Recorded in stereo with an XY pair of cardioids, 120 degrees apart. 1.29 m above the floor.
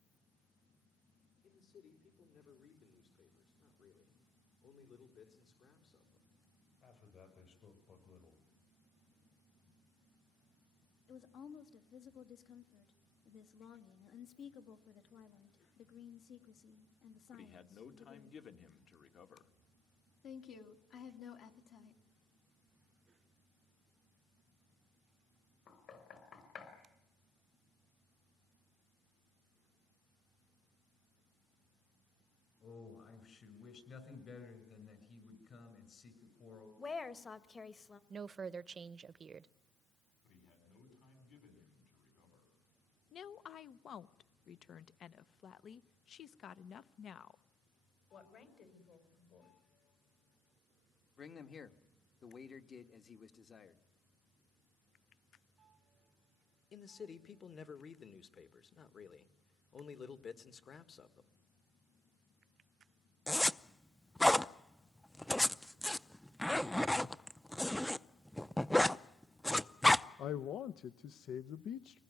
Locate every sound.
1.4 s a man speaking: 60° left, 4.5 m
6.8 s a man speaking: 45° left, 7.5 m
11.1 s a woman speaking: 65° left, 2.5 m
17.3 s a man speaking: 50° left, 2.5 m
20.2 s a woman speaking: 60° left, 3 m
25.7 s knocking: 45° left, 5 m
32.6 s a man speaking: 45° left, 6 m
36.8 s a woman speaking: 25° left, 1.5 m
38.1 s a woman speaking: 35° right, 0.8 m
40.2 s a man speaking: 65° left, 10 m
43.1 s a woman speaking: 45° left, 0.7 m
48.1 s a woman speaking: 50° left, 5.5 m
51.2 s a man speaking: 35° left, 1.5 m
56.7 s a man speaking: 40° left, 1.8 m
63.3 s a zipper: 5° left, 0.6 m
70.2 s a man speaking: 60° left, 0.6 m